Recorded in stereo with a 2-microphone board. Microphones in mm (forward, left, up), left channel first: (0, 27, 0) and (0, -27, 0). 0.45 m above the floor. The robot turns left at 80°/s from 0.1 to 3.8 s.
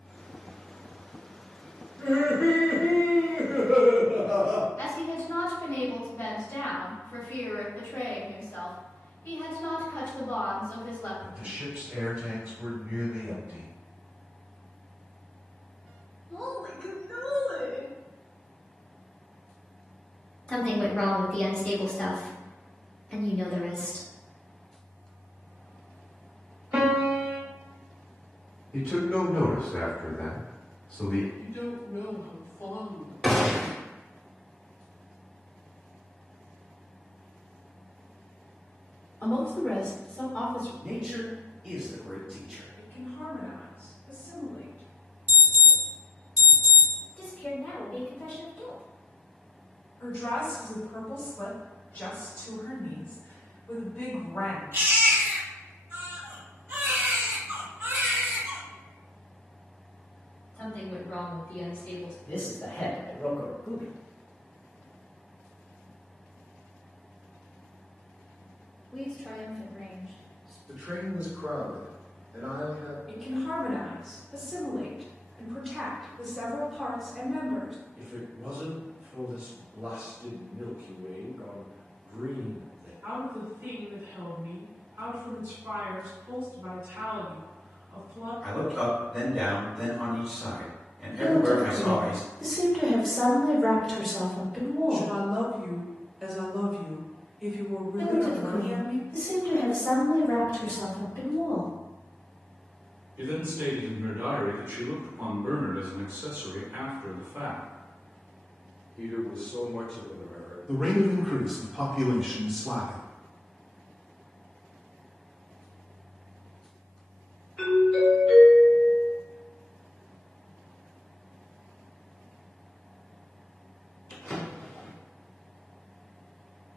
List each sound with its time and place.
2.0 s laughter: 130° left, 1.0 m; by 4.7 s 15° right, 1.0 m
4.8 s a woman speaking: 65° left (ahead or behind), 1.9 m
11.2 s a man speaking: 35° right (ahead or behind), 1.8 m
16.3 s a woman speaking: 20° left (ahead or behind), 0.9 m
20.5 s a woman speaking: 20° left (ahead or behind), 0.8 m
26.7 s a piano: 40° right (ahead or behind), 1.1 m
28.7 s a man speaking: 25° left (ahead or behind), 1.4 m
31.4 s a woman speaking: 60° left (ahead or behind), 1.9 m
33.2 s a gunshot: 5° left (ahead or behind), 0.6 m
39.2 s a woman speaking: 30° left (ahead or behind), 1.2 m
40.8 s a man speaking: 20° right (ahead or behind), 1.4 m
42.8 s a woman speaking: 45° left (ahead or behind), 1.9 m
45.3 s an alarm: 40° right (ahead or behind), 1.4 m
47.2 s a woman speaking: 30° left (ahead or behind), 1.2 m
50.0 s a woman speaking: 40° left (ahead or behind), 1.7 m
54.7 s a baby crying: 40° right (ahead or behind), 0.5 m
60.5 s a woman speaking: 45° left (ahead or behind), 1.7 m
62.2 s a man speaking: 40° left (ahead or behind), 1.3 m
68.9 s a woman speaking: centre (ahead or behind), 0.9 m
70.7 s a man speaking: 35° right (ahead or behind), 1.3 m
73.1 s a woman speaking: 5° right (ahead or behind), 1.0 m
78.0 s a man speaking: 30° right (ahead or behind), 1.4 m
83.0 s a woman speaking: 45° right (ahead or behind), 1.9 m
88.4 s a man speaking: 10° right (ahead or behind), 1.4 m
91.2 s a woman speaking: centre (ahead or behind), 1.1 m
94.9 s a woman speaking: centre (ahead or behind), 1.2 m
98.0 s a woman speaking: 60° left (ahead or behind), 1.6 m
103.2 s a man speaking: 50° right (ahead or behind), 1.3 m
109.0 s a man speaking: 20° left (ahead or behind), 1.2 m
110.7 s a man speaking: 5° left (ahead or behind), 0.8 m
117.6 s a doorbell: 25° left (ahead or behind), 1.4 m
124.1 s a drawer: 50° left (ahead or behind), 0.9 m